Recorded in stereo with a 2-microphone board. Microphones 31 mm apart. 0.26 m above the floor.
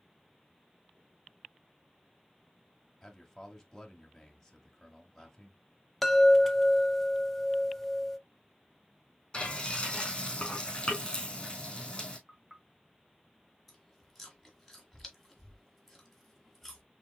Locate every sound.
3.0 s a man speaking: 10° left (ahead or behind), 1.1 m
6.0 s a chime: 5° left (ahead or behind), 0.7 m
9.3 s frying: 30° left (ahead or behind), 2 m
12.3 s knocking: 20° right (ahead or behind), 1.9 m
13.7 s chewing: centre (ahead or behind), 1.8 m